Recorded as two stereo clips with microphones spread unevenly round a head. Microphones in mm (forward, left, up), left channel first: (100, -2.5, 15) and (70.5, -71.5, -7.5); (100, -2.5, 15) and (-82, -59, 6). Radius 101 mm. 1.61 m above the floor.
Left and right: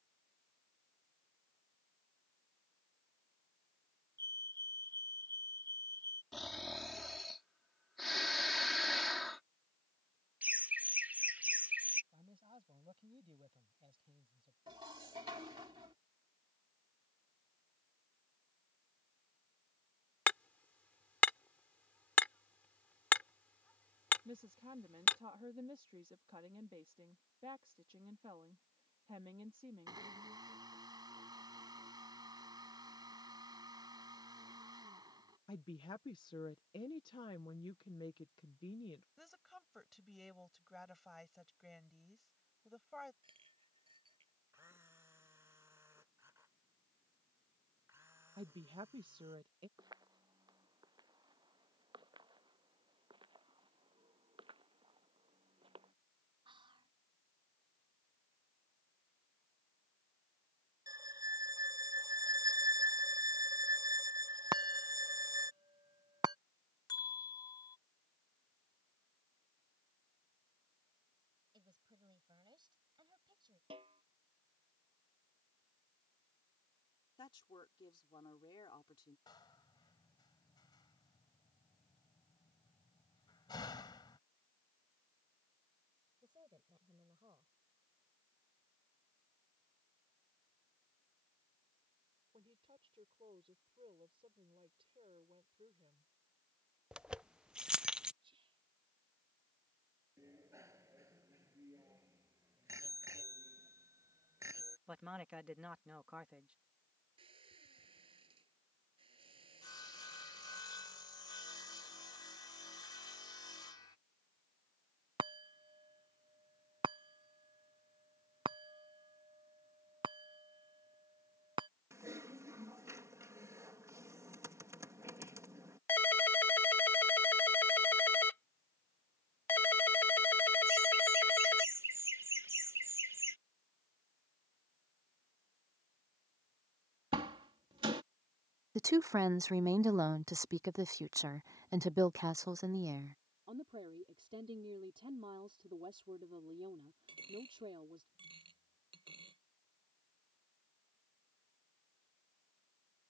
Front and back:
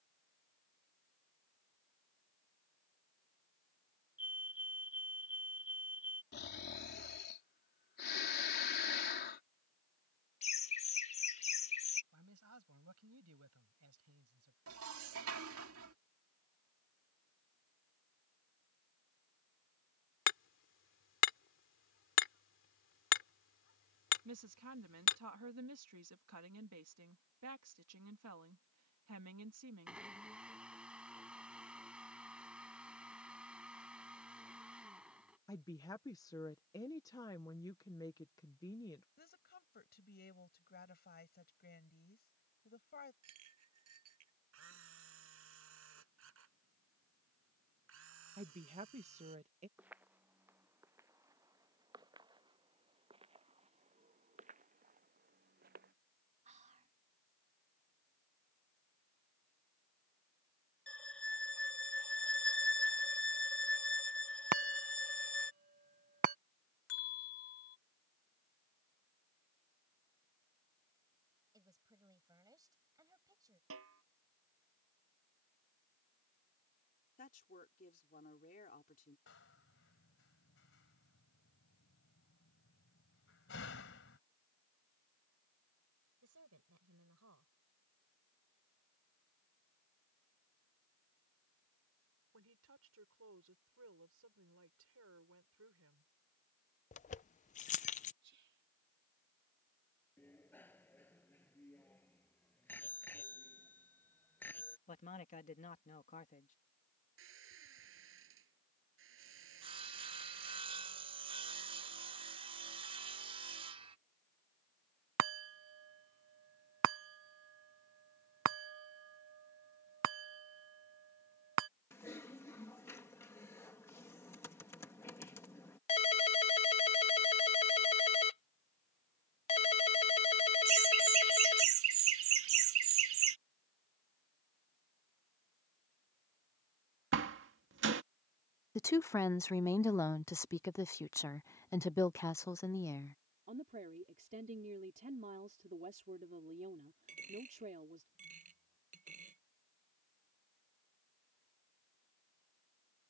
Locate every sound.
4.2 s a fire alarm: 80° right
6.3 s snoring: 20° right
10.4 s laughter: 35° right
12.1 s a man speaking: 165° right
14.7 s dishes clattering: 175° right
20.3 s hammering: 5° left
24.2 s a woman speaking: straight behind
29.9 s a blender: 75° right
35.5 s a woman speaking: 90° left
39.2 s a woman speaking: 20° right
43.2 s a clink: 170° right
44.5 s a camera shutter: 165° left
48.4 s a woman speaking: 105° right
49.8 s footsteps: 80° right; by 56.0 s 125° right
56.5 s whispering: 110° right
60.9 s a violin: 65° right
64.5 s a chime: 135° right
66.9 s a bell: 55° left
71.5 s a woman speaking: 90° right
73.7 s a snare drum: 150° right
77.2 s a woman speaking: 70° left
79.3 s a door slam: 55° left
86.2 s a woman speaking: 175° right
92.3 s a woman speaking: 155° right
96.9 s keys jangling: 25° right
98.2 s whispering: 135° right
100.2 s a bicycle bell: 65° right
104.9 s a man speaking: 35° right
107.2 s a squeak: 145° right
109.6 s sawing: 130° left
115.2 s a chime: 145° right
121.9 s typing on a keyboard: 60° right
125.9 s a ringtone: 60° left
130.7 s laughter: 170° left
137.1 s a door slam: 150° right
138.8 s a woman speaking: 60° right
143.5 s a woman speaking: 110° right
147.1 s a dropped coin: 110° right